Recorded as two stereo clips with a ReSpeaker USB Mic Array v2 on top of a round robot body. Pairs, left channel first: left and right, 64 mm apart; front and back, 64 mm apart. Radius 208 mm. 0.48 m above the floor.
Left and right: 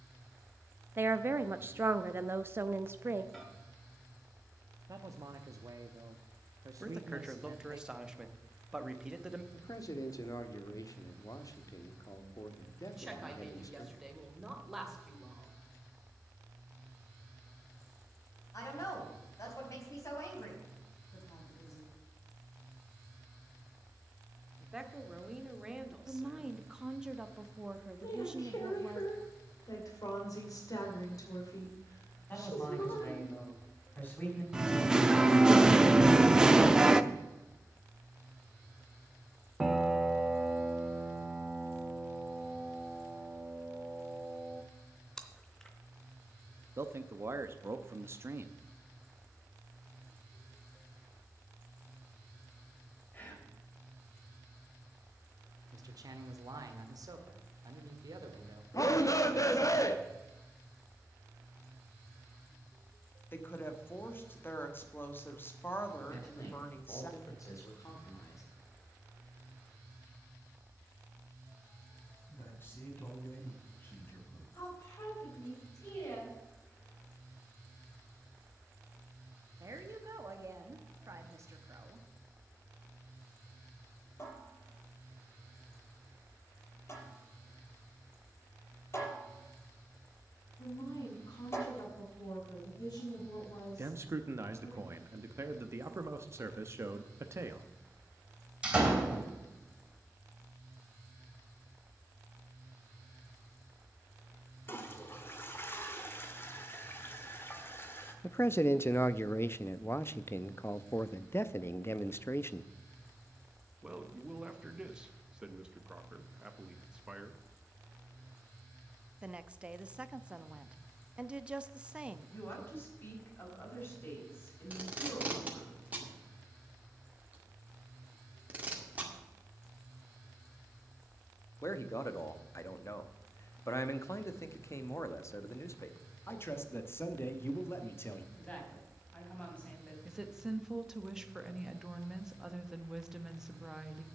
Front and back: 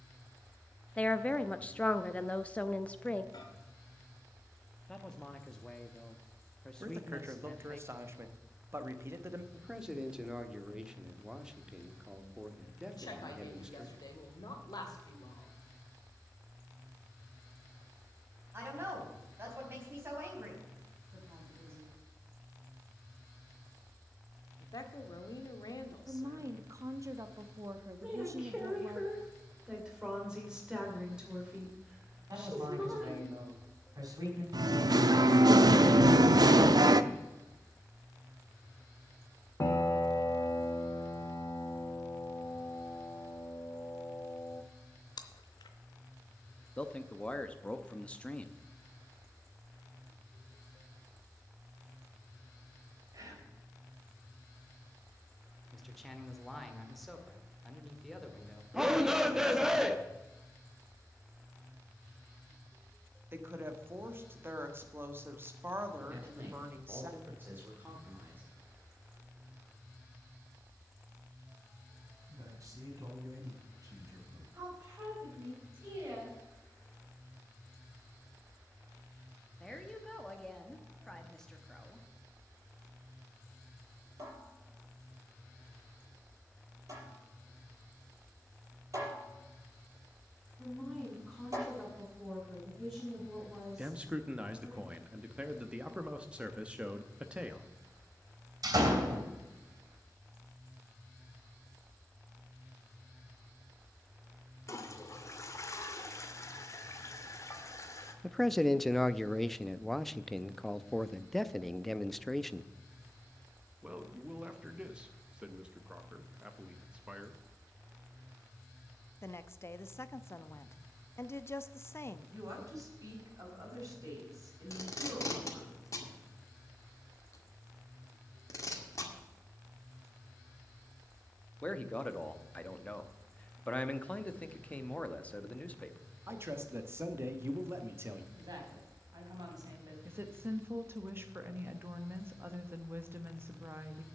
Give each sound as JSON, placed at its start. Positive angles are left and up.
{"t": 1.0, "sound": "a woman speaking", "azimuth_deg": -60, "distance_m": 0.8}
{"t": 3.3, "sound": "a microwave", "azimuth_deg": 0, "distance_m": 3.0}
{"t": 4.9, "sound": "a man speaking", "azimuth_deg": -80, "distance_m": 1.0}
{"t": 6.8, "sound": "a man speaking", "azimuth_deg": -160, "distance_m": 1.3}
{"t": 9.5, "sound": "a man speaking", "azimuth_deg": 100, "distance_m": 1.5}
{"t": 12.9, "sound": "a woman speaking", "azimuth_deg": -5, "distance_m": 2.5}
{"t": 18.5, "sound": "a woman speaking", "azimuth_deg": 125, "distance_m": 4.0}
{"t": 24.6, "sound": "a woman speaking", "azimuth_deg": -10, "distance_m": 1.5}
{"t": 26.1, "sound": "a woman speaking", "azimuth_deg": -165, "distance_m": 1.0}
{"t": 28.0, "sound": "a woman speaking", "azimuth_deg": 100, "distance_m": 2.5}
{"t": 32.3, "sound": "a man speaking", "azimuth_deg": 155, "distance_m": 4.5}
{"t": 34.5, "sound": "singing", "azimuth_deg": -170, "distance_m": 0.6}
{"t": 39.6, "sound": "a piano", "azimuth_deg": -5, "distance_m": 1.4}
{"t": 45.2, "sound": "chewing", "azimuth_deg": 10, "distance_m": 0.6}
{"t": 46.8, "sound": "a man speaking", "azimuth_deg": -65, "distance_m": 0.9}
{"t": 53.1, "sound": "whispering", "azimuth_deg": 150, "distance_m": 4.0}
{"t": 55.7, "sound": "a man speaking", "azimuth_deg": -90, "distance_m": 1.9}
{"t": 58.7, "sound": "a shout", "azimuth_deg": 100, "distance_m": 1.0}
{"t": 63.3, "sound": "a woman speaking", "azimuth_deg": 135, "distance_m": 1.9}
{"t": 66.1, "sound": "a man speaking", "azimuth_deg": 120, "distance_m": 2.0}
{"t": 72.3, "sound": "a man speaking", "azimuth_deg": 150, "distance_m": 5.5}
{"t": 74.5, "sound": "a woman speaking", "azimuth_deg": 120, "distance_m": 4.5}
{"t": 79.6, "sound": "a woman speaking", "azimuth_deg": -80, "distance_m": 1.5}
{"t": 84.2, "sound": "a cupboard door", "azimuth_deg": 140, "distance_m": 6.5}
{"t": 90.6, "sound": "a woman speaking", "azimuth_deg": 85, "distance_m": 5.0}
{"t": 93.8, "sound": "a man speaking", "azimuth_deg": -115, "distance_m": 1.0}
{"t": 98.6, "sound": "a door slam", "azimuth_deg": -160, "distance_m": 3.5}
{"t": 104.7, "sound": "a toilet flushing", "azimuth_deg": 40, "distance_m": 1.5}
{"t": 108.2, "sound": "a man speaking", "azimuth_deg": 85, "distance_m": 0.7}
{"t": 113.8, "sound": "a man speaking", "azimuth_deg": -140, "distance_m": 1.2}
{"t": 119.2, "sound": "a woman speaking", "azimuth_deg": -25, "distance_m": 0.9}
{"t": 122.3, "sound": "a woman speaking", "azimuth_deg": 140, "distance_m": 5.5}
{"t": 124.7, "sound": "tape being pulled", "azimuth_deg": -25, "distance_m": 2.0}
{"t": 131.6, "sound": "a man speaking", "azimuth_deg": 65, "distance_m": 1.1}
{"t": 136.3, "sound": "a man speaking", "azimuth_deg": 135, "distance_m": 1.2}
{"t": 138.3, "sound": "a woman speaking", "azimuth_deg": 160, "distance_m": 3.5}
{"t": 140.1, "sound": "a woman speaking", "azimuth_deg": -165, "distance_m": 1.4}